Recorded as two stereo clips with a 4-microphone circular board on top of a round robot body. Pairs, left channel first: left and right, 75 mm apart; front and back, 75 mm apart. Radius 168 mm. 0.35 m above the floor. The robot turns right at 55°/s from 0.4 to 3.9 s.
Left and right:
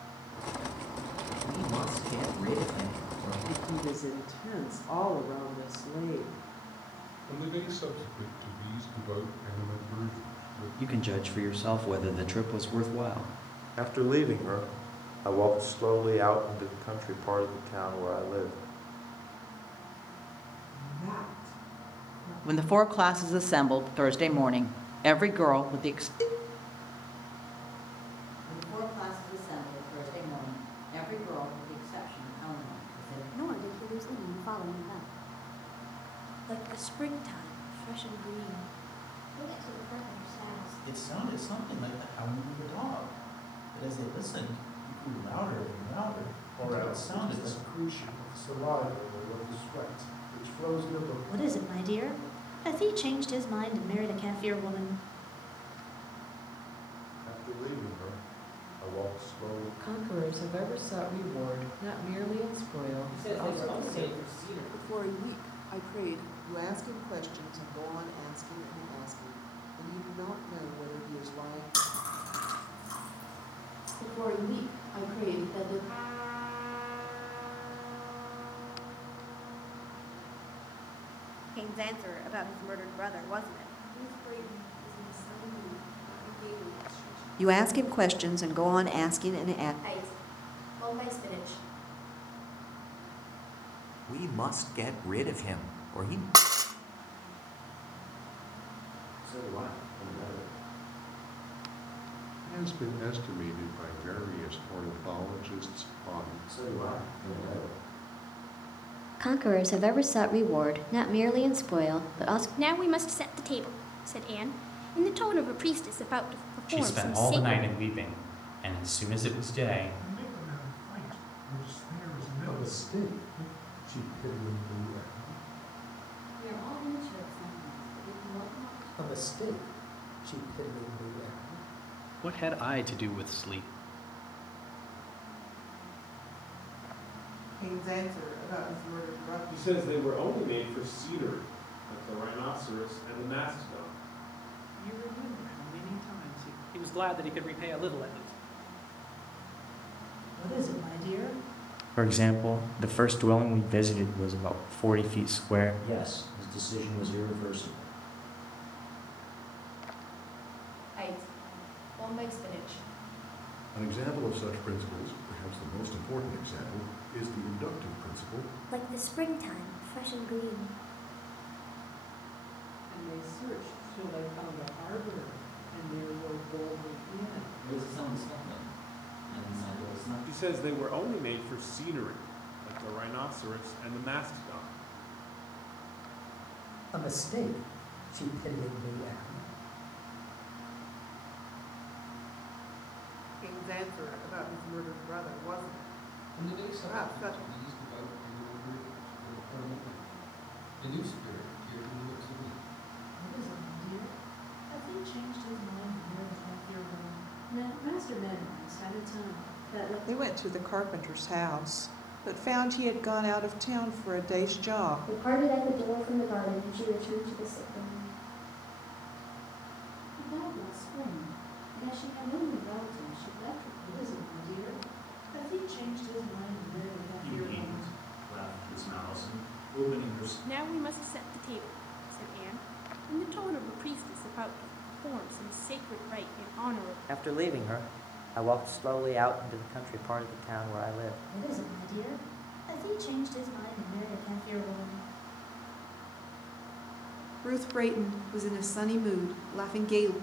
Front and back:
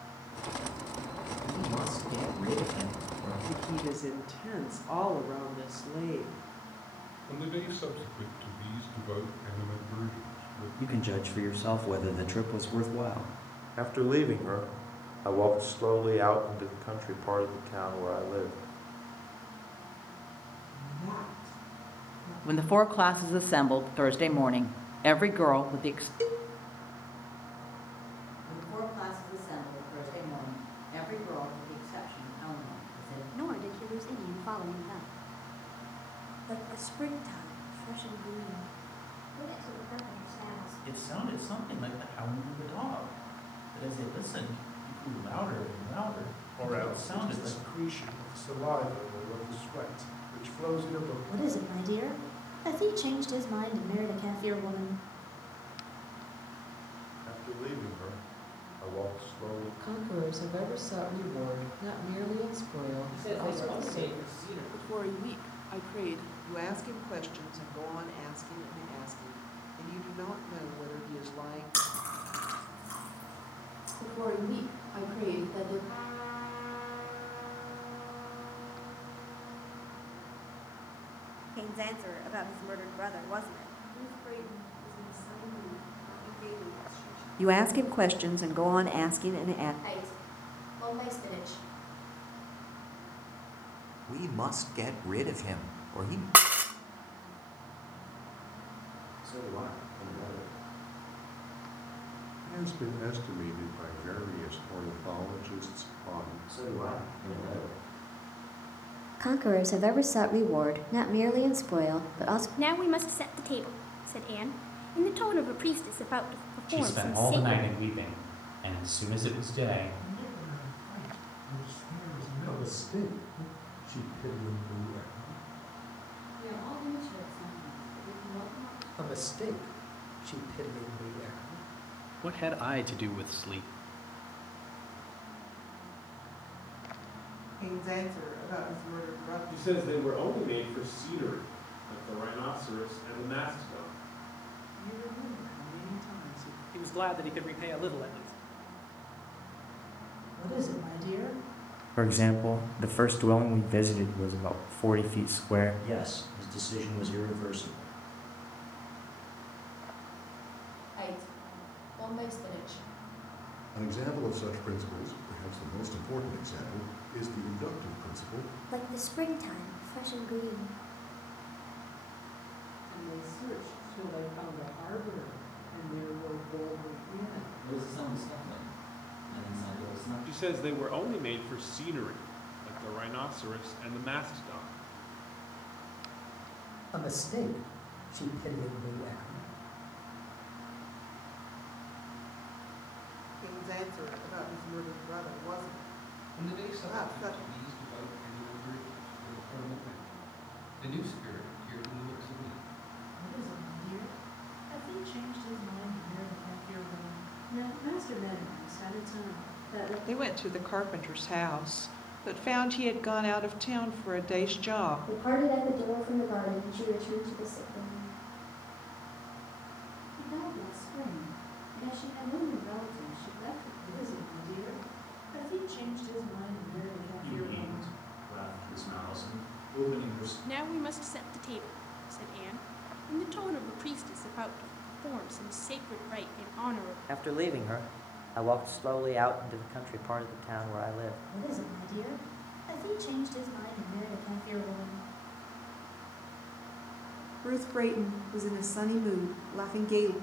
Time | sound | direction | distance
1.4 | a man speaking | 5° right | 4 m
3.5 | a woman speaking | 70° left | 1.1 m
7.3 | a man speaking | 60° right | 2 m
10.8 | a man speaking | 20° right | 1.4 m
13.8 | a man speaking | 135° right | 1.4 m
20.7 | a woman speaking | 10° left | 5.5 m
22.4 | a woman speaking | 30° right | 0.8 m
26.2 | a cowbell | 130° left | 0.9 m
28.4 | a woman speaking | 45° left | 6 m
33.3 | a woman speaking | 100° left | 1.5 m
36.5 | a woman speaking | 170° right | 1.3 m
39.4 | a woman speaking | 55° left | 6.5 m
40.9 | a man speaking | 65° left | 3 m
46.6 | a man speaking | 85° left | 3 m
51.3 | a woman speaking | 170° left | 1.7 m
57.3 | a man speaking | 65° left | 2.5 m
59.8 | a woman speaking | 160° right | 2 m
63.1 | a man speaking | 145° left | 2.5 m
64.7 | a woman speaking | 60° left | 1.0 m
66.5 | a woman speaking | 75° right | 1.6 m
71.7 | chewing | 60° left | 5.5 m
74.0 | a woman speaking | 145° left | 3.5 m
75.9 | a trumpet | 5° right | 3.5 m
81.6 | a woman speaking | 155° right | 1.2 m
83.9 | a woman speaking | 65° left | 5.5 m
87.4 | a woman speaking | 175° right | 0.9 m
89.8 | a woman speaking | 35° right | 3 m
94.1 | a man speaking | 140° left | 1.2 m
96.3 | dishes clattering | 115° right | 0.8 m
99.2 | a man speaking | 155° right | 3.5 m
102.5 | a man speaking | 155° right | 1.7 m
106.5 | a man speaking | 110° left | 4.5 m
109.2 | a woman speaking | 165° right | 1.0 m
112.6 | a woman speaking | 20° right | 0.9 m
116.7 | a man speaking | 175° left | 2.5 m
120.0 | a man speaking | 5° right | 6.5 m
122.5 | a man speaking | 50° left | 5.5 m
126.4 | a woman speaking | 35° left | 4 m
129.0 | a man speaking | 95° left | 1.9 m
132.2 | a man speaking | 140° left | 0.9 m
137.6 | a woman speaking | 45° left | 3.5 m
139.5 | a man speaking | 55° left | 5.5 m
144.8 | a woman speaking | 20° left | 1.9 m
146.7 | a man speaking | 40° right | 1.2 m
150.4 | a woman speaking | 155° right | 3 m
152.0 | a man speaking | 20° left | 0.9 m
155.8 | a man speaking | 85° left | 4 m
161.0 | a woman speaking | 20° right | 3.5 m
163.8 | a man speaking | 30° left | 2 m
168.7 | a woman speaking | 35° left | 1.4 m
172.9 | a woman speaking | 45° left | 6 m
177.6 | a man speaking | 5° left | 4 m
180.3 | a man speaking | 110° right | 1.1 m
186.9 | a man speaking | 40° left | 2.5 m
193.4 | a woman speaking | 160° right | 1.9 m
196.4 | a man speaking | 75° left | 3 m
203.2 | a woman speaking | 110° left | 4.5 m
207.5 | a woman speaking | 35° left | 6.5 m
210.1 | a woman speaking | 70° right | 1.1 m
215.1 | a woman speaking | 30° left | 2.5 m
220.2 | a woman speaking | 50° left | 5.5 m
223.8 | a woman speaking | 55° left | 6.5 m
227.2 | a man speaking | 30° left | 6.5 m
230.4 | a woman speaking | 100° right | 1.2 m
237.1 | a man speaking | 135° right | 0.9 m
241.3 | a woman speaking | 45° left | 2 m
247.4 | a woman speaking | 175° left | 1.1 m